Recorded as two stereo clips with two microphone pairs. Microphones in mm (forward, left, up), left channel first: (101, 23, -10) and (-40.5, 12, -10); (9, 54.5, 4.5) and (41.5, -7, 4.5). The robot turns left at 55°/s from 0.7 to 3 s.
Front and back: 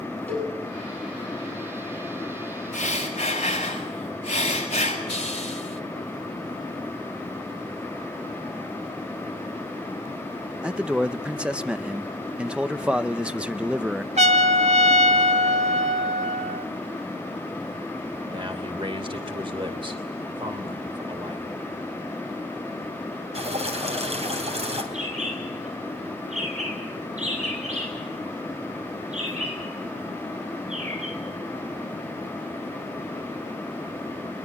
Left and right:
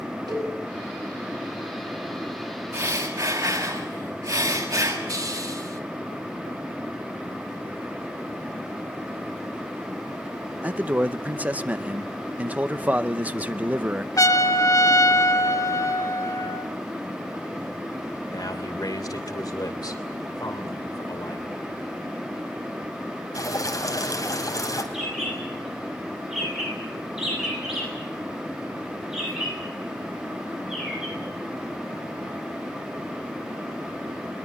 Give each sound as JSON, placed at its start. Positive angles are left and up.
{"t": 0.3, "sound": "a cowbell", "azimuth_deg": -75, "distance_m": 7.5}
{"t": 2.7, "sound": "breathing", "azimuth_deg": -20, "distance_m": 5.5}
{"t": 5.1, "sound": "a hiss", "azimuth_deg": -30, "distance_m": 1.6}
{"t": 10.6, "sound": "a man speaking", "azimuth_deg": -100, "distance_m": 0.7}
{"t": 14.2, "sound": "a trumpet", "azimuth_deg": 150, "distance_m": 1.6}
{"t": 18.3, "sound": "a man speaking", "azimuth_deg": 135, "distance_m": 3.0}
{"t": 23.4, "sound": "dripping", "azimuth_deg": 145, "distance_m": 3.0}
{"t": 24.9, "sound": "a bird", "azimuth_deg": -145, "distance_m": 9.0}